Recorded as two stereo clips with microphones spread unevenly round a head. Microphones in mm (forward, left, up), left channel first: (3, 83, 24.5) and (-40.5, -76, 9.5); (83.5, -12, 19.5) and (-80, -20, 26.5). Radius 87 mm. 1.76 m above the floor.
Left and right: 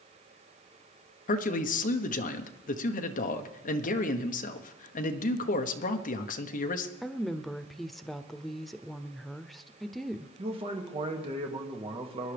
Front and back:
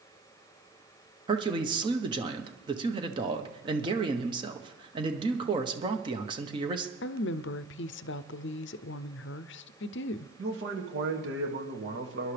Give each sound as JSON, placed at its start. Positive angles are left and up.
{"t": 1.3, "sound": "a man speaking", "azimuth_deg": 120, "distance_m": 1.0}
{"t": 7.0, "sound": "a woman speaking", "azimuth_deg": -15, "distance_m": 0.5}
{"t": 10.4, "sound": "a man speaking", "azimuth_deg": -165, "distance_m": 2.0}